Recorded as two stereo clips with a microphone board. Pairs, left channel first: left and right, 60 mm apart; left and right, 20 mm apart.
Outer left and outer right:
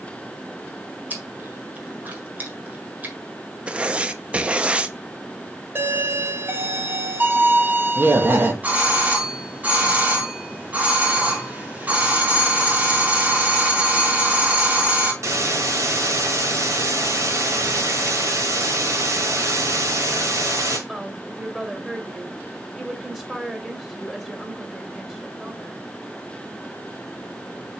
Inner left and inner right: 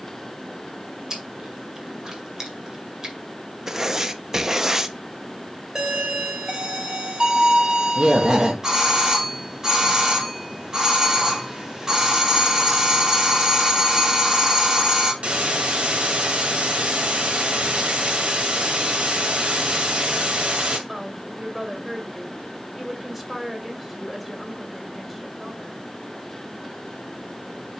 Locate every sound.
1.1 s chewing: 30° right (ahead or behind), 1.8 m
3.7 s writing: 20° right (ahead or behind), 0.5 m
5.8 s a doorbell: 40° right (ahead or behind), 1.4 m
8.6 s a doorbell: 25° right (ahead or behind), 1.6 m
15.2 s a hiss: 60° right (ahead or behind), 1.8 m
20.9 s a woman speaking: 15° right (ahead or behind), 2.5 m